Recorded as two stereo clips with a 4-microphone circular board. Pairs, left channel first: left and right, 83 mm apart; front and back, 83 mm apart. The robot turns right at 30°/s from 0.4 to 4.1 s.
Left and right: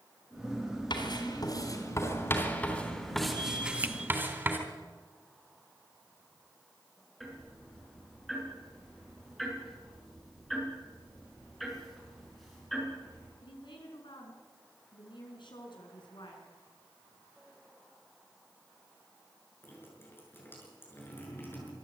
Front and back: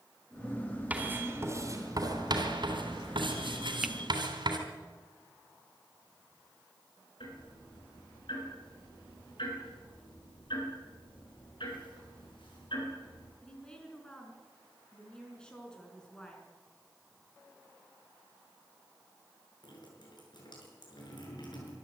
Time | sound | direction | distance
0.9 | writing | 110° left | 3.5 m
3.8 | a finger snap | 105° right | 0.9 m
7.2 | ticking | straight ahead | 8 m
13.4 | a woman speaking | 80° left | 5 m
19.6 | dripping | 25° left | 6.5 m